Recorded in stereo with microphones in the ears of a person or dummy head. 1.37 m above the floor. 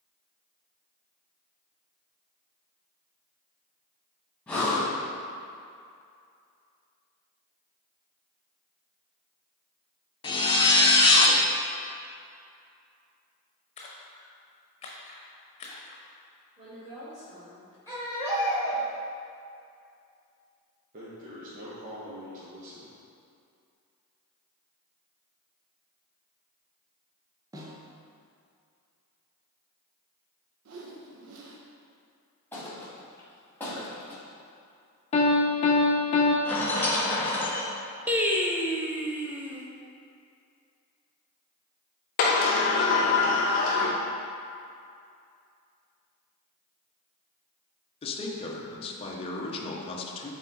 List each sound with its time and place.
4.5 s breathing: 10° left (ahead or behind), 1.1 m
10.2 s a zipper: 30° left (ahead or behind), 0.6 m
13.8 s a splash: 35° left (ahead or behind), 0.8 m
16.6 s a woman speaking: 30° right (ahead or behind), 1.8 m
17.9 s a baby crying: 15° right (ahead or behind), 1.7 m
20.9 s a man speaking: 45° right (ahead or behind), 1.3 m
27.5 s a snare drum: 20° right (ahead or behind), 0.9 m
30.6 s a whoosh: 75° right (ahead or behind), 0.9 m
32.5 s a thud: 10° left (ahead or behind), 1.6 m
35.1 s a piano: 30° left (ahead or behind), 0.6 m
36.5 s a rattle: 5° left (ahead or behind), 1.3 m
38.1 s singing: 10° right (ahead or behind), 0.6 m
42.2 s a sliding door: 50° left (ahead or behind), 0.6 m
48.0 s a man speaking: 25° left (ahead or behind), 1.0 m